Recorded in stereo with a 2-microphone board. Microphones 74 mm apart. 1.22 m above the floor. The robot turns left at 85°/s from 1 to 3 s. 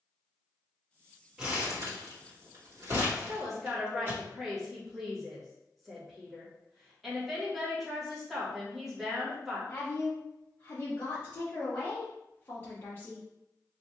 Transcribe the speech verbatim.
"A fellow's got a right to praise he pleases," said Peter, "and if anybody tries to stop him he's bound to fight." "Have you have you got to take her away?" faltered Darcy.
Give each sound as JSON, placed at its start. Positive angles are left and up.
{"t": 1.4, "sound": "crumpling", "side_deg": -10, "distance_m": 2.5}
{"t": 3.1, "sound": "a woman speaking", "side_deg": -5, "distance_m": 2.0}
{"t": 9.7, "sound": "a woman speaking", "side_deg": 30, "distance_m": 1.0}